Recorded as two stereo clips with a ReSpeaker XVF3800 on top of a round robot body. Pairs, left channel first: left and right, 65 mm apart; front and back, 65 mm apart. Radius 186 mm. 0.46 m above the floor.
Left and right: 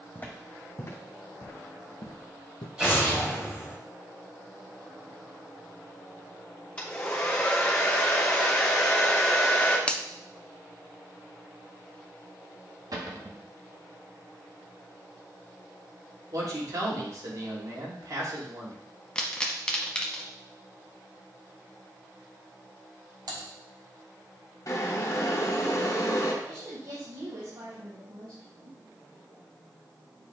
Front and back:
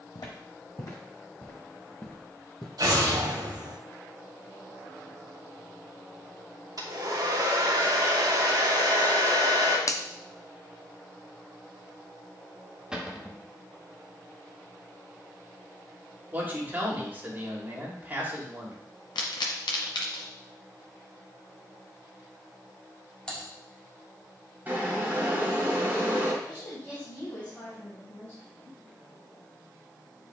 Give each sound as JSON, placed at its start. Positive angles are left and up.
{"t": 0.1, "sound": "footsteps", "azimuth_deg": 25, "distance_m": 1.6}
{"t": 2.8, "sound": "an explosion", "azimuth_deg": -170, "distance_m": 3.0}
{"t": 6.8, "sound": "a hair dryer", "azimuth_deg": 165, "distance_m": 3.0}
{"t": 9.9, "sound": "a finger snap", "azimuth_deg": 20, "distance_m": 0.9}
{"t": 12.9, "sound": "a cupboard door", "azimuth_deg": -105, "distance_m": 1.7}
{"t": 16.3, "sound": "a man speaking", "azimuth_deg": -120, "distance_m": 3.0}
{"t": 19.1, "sound": "a pop", "azimuth_deg": 10, "distance_m": 1.0}
{"t": 23.3, "sound": "typing on a keyboard", "azimuth_deg": -80, "distance_m": 3.5}
{"t": 24.7, "sound": "boiling", "azimuth_deg": 120, "distance_m": 2.5}
{"t": 26.4, "sound": "a woman speaking", "azimuth_deg": -70, "distance_m": 4.0}